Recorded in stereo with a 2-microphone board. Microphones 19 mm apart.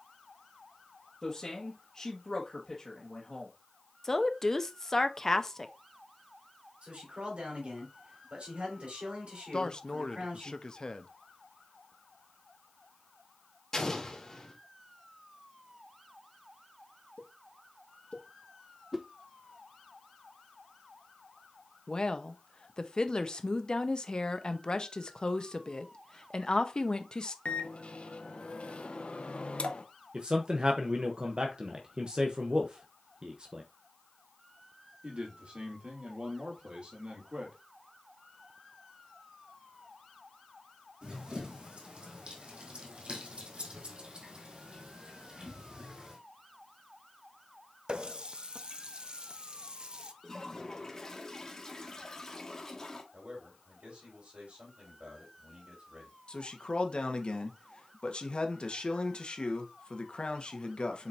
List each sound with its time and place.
1.2 s a man speaking: 30° left (ahead or behind), 1.5 m
4.0 s a woman speaking: 25° left (ahead or behind), 0.8 m
6.8 s a man speaking: 85° right, 4.5 m
9.5 s a man speaking: 45° left (ahead or behind), 0.7 m
13.7 s an explosion: 20° left (ahead or behind), 3 m
17.2 s a pop: 80° left, 1.7 m
18.9 s a whoosh: 10° right (ahead or behind), 0.8 m
21.9 s a woman speaking: 50° left (ahead or behind), 0.9 m
27.4 s a microwave: 75° left (ahead or behind), 0.8 m
30.1 s a man speaking: 55° right (ahead or behind), 0.9 m
35.0 s a man speaking: 70° right (ahead or behind), 2.5 m
41.0 s running footsteps: 50° right (ahead or behind), 4 m; by 46.2 s 45° right (ahead or behind), 3 m
47.9 s a running tap: 50° right (ahead or behind), 0.7 m
50.2 s a toilet flushing: 25° left (ahead or behind), 1.7 m
53.1 s a man speaking: 85° right, 4 m
56.3 s a man speaking: 60° left (ahead or behind), 1.4 m